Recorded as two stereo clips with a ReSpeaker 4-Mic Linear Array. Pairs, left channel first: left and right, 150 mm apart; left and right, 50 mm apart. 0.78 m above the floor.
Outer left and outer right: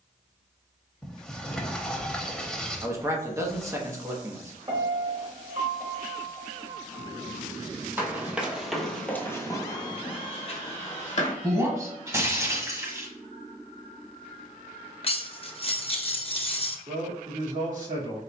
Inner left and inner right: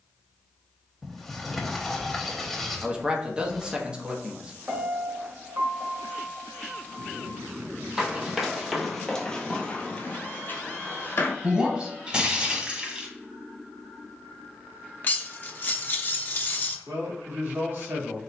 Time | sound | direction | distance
1.0 | a sliding door | 5° left (ahead or behind) | 0.7 m
2.8 | a man speaking | 20° right (ahead or behind) | 0.8 m
4.7 | a piano | 35° right (ahead or behind) | 0.8 m
8.0 | running footsteps | 15° right (ahead or behind) | 1.2 m
11.4 | breaking glass | 20° right (ahead or behind) | 1.3 m
15.0 | cutlery clinking | 40° left (ahead or behind) | 0.5 m
16.9 | a man speaking | 55° right (ahead or behind) | 1.8 m